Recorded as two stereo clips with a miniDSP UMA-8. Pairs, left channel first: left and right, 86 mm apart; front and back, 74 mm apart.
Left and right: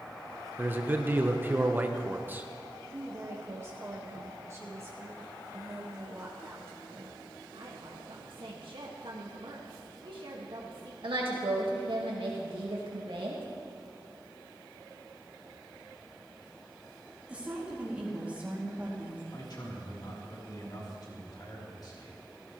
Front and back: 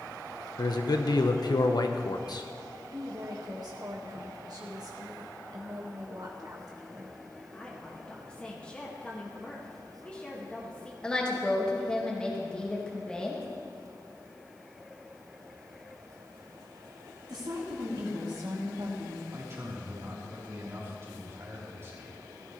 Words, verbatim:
There is a good deal of pure white quartz. Be very close for them, she whispered, and then they walked out. I thought about the same ship coming from Earth. We shared a double seat. Am I to go to him and make a deed of conveyance? The sight of an eagle started running. My turn was not quickly enough to entirely escape.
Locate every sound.
0.6 s a man speaking: 25° right, 1.1 m
2.9 s a woman speaking: 150° right, 1.7 m
7.5 s a woman speaking: 75° right, 1.9 m
11.0 s a woman speaking: 80° right, 2.0 m
17.3 s a woman speaking: 165° right, 3 m
19.3 s a man speaking: 125° left, 3.5 m